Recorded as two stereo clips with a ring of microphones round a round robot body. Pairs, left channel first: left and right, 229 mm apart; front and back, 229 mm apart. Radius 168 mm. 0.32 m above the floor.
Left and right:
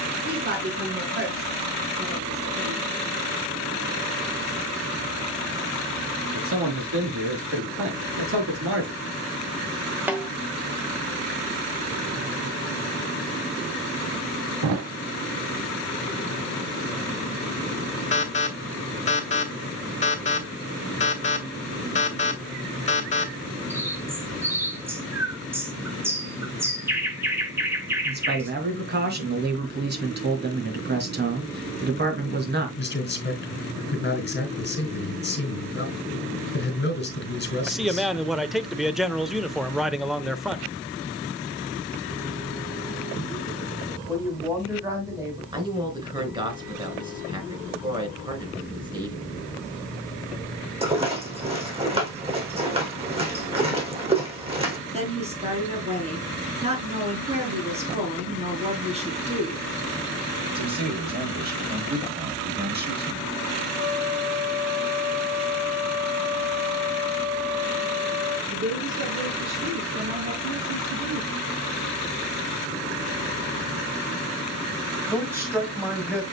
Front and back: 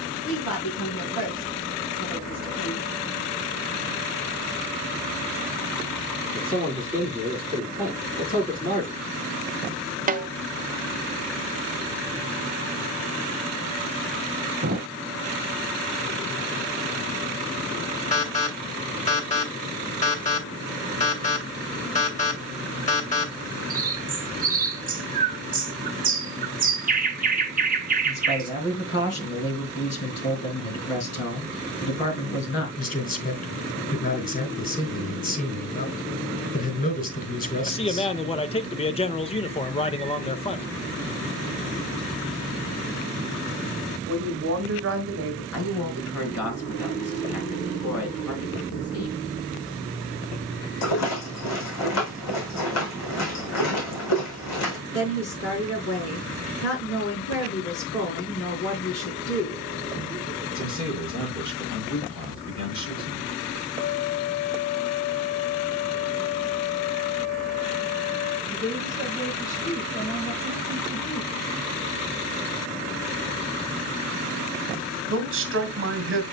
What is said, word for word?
Please Bobby come here first. If someone has been here, it's pretty funny. Let's hope it's Marty. In spite of every precaution the labor policeman told them in a depressed tone, the department was not. Mister Inspector did not exactly say that he had seen the robber, but had noticed that he was restless. I see a man in what I take to be a general's uniform riding along their front. When you wandered around the neighborhood, I knew all the current gossip about Missus Packard before I departed this evening. Then he started away, not knowing where he was going nor what he should do. To say it was ambushed and we began shooting. The babies were here to shoot, and I had nothing to do. Don't strike my head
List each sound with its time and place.
0.2 s a woman speaking: 45° right, 5 m
6.3 s a man speaking: 70° right, 5 m
10.1 s a snare drum: 170° right, 1.0 m
14.6 s a thud: 120° right, 0.6 m
18.1 s an alarm: 45° left, 3 m
23.7 s a bird: 165° right, 1.2 m
28.1 s a man speaking: 50° right, 3.5 m
32.8 s a man speaking: 50° left, 3 m
37.7 s a man speaking: straight ahead, 0.9 m
44.1 s a woman speaking: 170° right, 1.9 m
45.5 s a man speaking: 20° right, 4 m
50.8 s a rattle: 25° right, 4 m
54.9 s a woman speaking: 25° right, 4 m
60.5 s a man speaking: 45° right, 6.5 m
63.8 s a flute: 65° right, 4 m
68.5 s a woman speaking: 65° right, 4.5 m
75.1 s a man speaking: 170° right, 2.5 m